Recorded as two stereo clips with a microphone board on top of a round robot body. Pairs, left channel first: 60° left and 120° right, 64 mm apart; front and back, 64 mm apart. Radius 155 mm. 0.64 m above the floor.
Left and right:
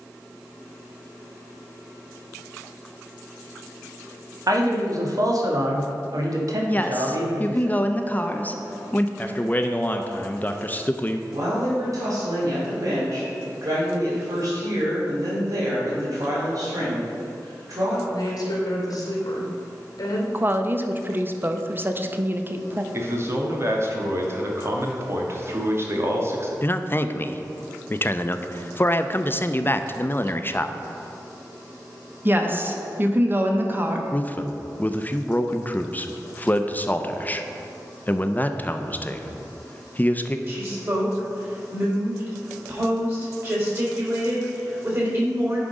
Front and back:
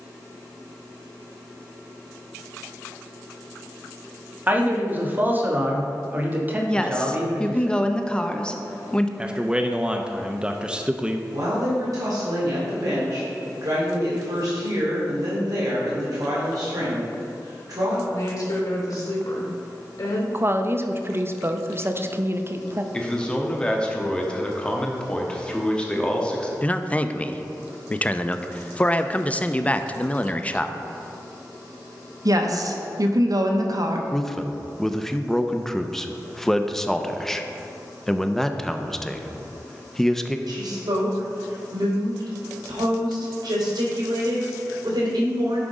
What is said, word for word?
Either use a false alarm or need a temporary Yes, job you can go in the cars. When After waiting a long time, Doctor Stookley While they were tussling at the bench, dragging it first here and then there in the trial of strength, Trot manuscripted the sleeper. It had qualities which produce both, such as communicate pleasure. If the zone of asteroids had a common point through which they all succeed. Do not thank me, returned the Nook, for I have come to send you back to the millinery shop. Yes, you can go in the car. Ruthven, with a few broken troops, fled to Saltash, and when that town was taken, he escaped. She spoke, moved, posed, gesticulated with an inborn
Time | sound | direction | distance
4.5 | a man speaking | 120° right | 1.6 m
6.7 | a woman speaking | 55° left | 0.8 m
9.2 | a man speaking | 110° left | 0.6 m
11.3 | a woman speaking | 155° right | 2.5 m
18.1 | a woman speaking | 30° left | 2.5 m
20.3 | a woman speaking | 155° right | 0.8 m
22.9 | a man speaking | 75° right | 1.4 m
26.6 | a man speaking | 50° left | 0.6 m
32.2 | a woman speaking | 175° right | 1.1 m
34.1 | a man speaking | 80° left | 0.7 m
40.5 | a woman speaking | 175° right | 3 m